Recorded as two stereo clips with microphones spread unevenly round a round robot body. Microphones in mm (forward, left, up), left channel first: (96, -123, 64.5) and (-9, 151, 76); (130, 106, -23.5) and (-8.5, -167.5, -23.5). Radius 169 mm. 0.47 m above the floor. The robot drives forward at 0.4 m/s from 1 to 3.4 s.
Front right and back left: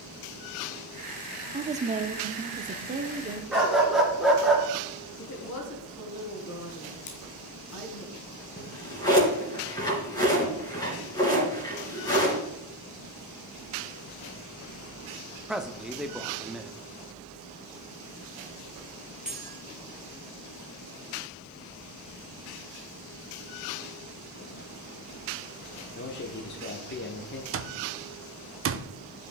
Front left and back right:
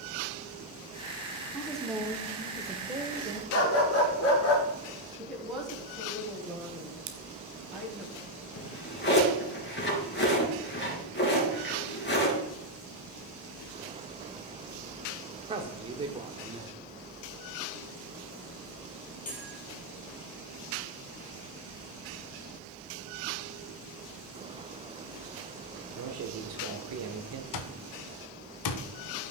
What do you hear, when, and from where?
1.5 s a woman speaking: 140° left, 0.7 m; by 3.4 s 170° left, 1.1 m
3.5 s a dog barking: 25° left, 3 m
5.2 s a woman speaking: 25° right, 3 m
7.1 s scissors: 135° right, 1.3 m
8.6 s a drawer: 10° left, 4 m
15.5 s a man speaking: 160° right, 0.7 m
19.2 s a bell: 25° left, 3.5 m
25.9 s a man speaking: 105° right, 1.0 m
27.5 s an alarm clock: 70° left, 0.7 m